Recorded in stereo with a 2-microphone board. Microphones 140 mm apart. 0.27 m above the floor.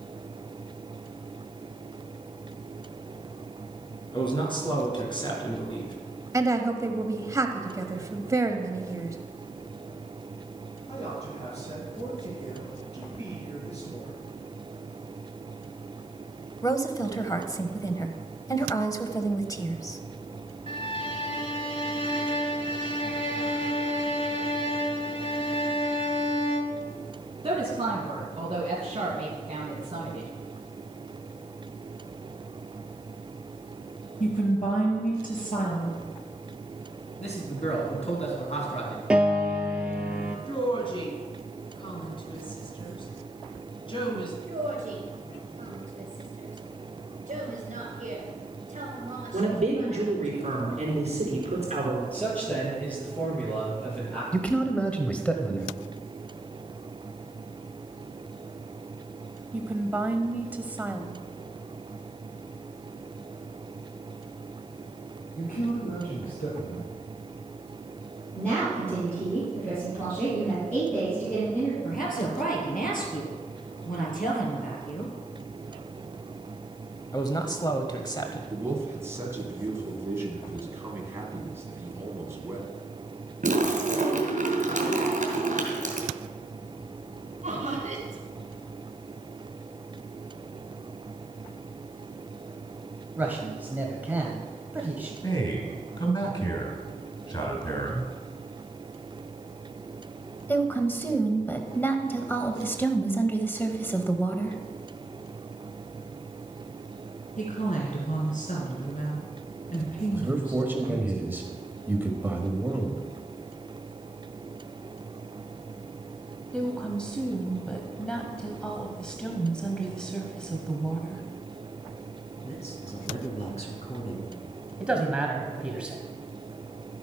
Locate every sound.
4.1 s a man speaking: 35° left (ahead or behind), 3.5 m
6.3 s a woman speaking: 25° right (ahead or behind), 1.1 m
10.9 s a man speaking: 50° left (ahead or behind), 5.5 m
16.6 s a woman speaking: 25° left (ahead or behind), 1.0 m
20.7 s a violin: 40° left (ahead or behind), 1.2 m
27.4 s a woman speaking: 40° right (ahead or behind), 2.5 m
34.2 s a woman speaking: 75° left (ahead or behind), 5 m
37.2 s a man speaking: 50° left (ahead or behind), 3 m
39.1 s a piano: 5° right (ahead or behind), 1.3 m
40.5 s a woman speaking: 35° left (ahead or behind), 3 m
44.5 s a woman speaking: 60° right (ahead or behind), 3.5 m
49.3 s a woman speaking: 50° right (ahead or behind), 4 m
52.1 s a man speaking: 10° left (ahead or behind), 6.5 m
54.3 s a man speaking: 10° left (ahead or behind), 1.0 m
59.5 s a woman speaking: 10° right (ahead or behind), 1.1 m
65.4 s a man speaking: 70° left (ahead or behind), 4.5 m
68.3 s a woman speaking: 10° left (ahead or behind), 5.5 m
71.8 s a woman speaking: 75° left (ahead or behind), 4.5 m
77.1 s a man speaking: 30° left (ahead or behind), 1.0 m
78.5 s a man speaking: 20° right (ahead or behind), 2.5 m
83.4 s a splash: 65° right (ahead or behind), 2.5 m
87.4 s laughter: 55° right (ahead or behind), 1.9 m
93.2 s a man speaking: 15° right (ahead or behind), 1.3 m
95.2 s a man speaking: 35° left (ahead or behind), 3.5 m
100.5 s a woman speaking: 15° left (ahead or behind), 1.2 m
107.4 s a woman speaking: 65° left (ahead or behind), 3 m
110.1 s a man speaking: 15° right (ahead or behind), 1.5 m
116.5 s a woman speaking: 5° left (ahead or behind), 1.4 m
122.4 s a man speaking: 50° left (ahead or behind), 3.5 m
124.8 s a man speaking: 10° right (ahead or behind), 1.7 m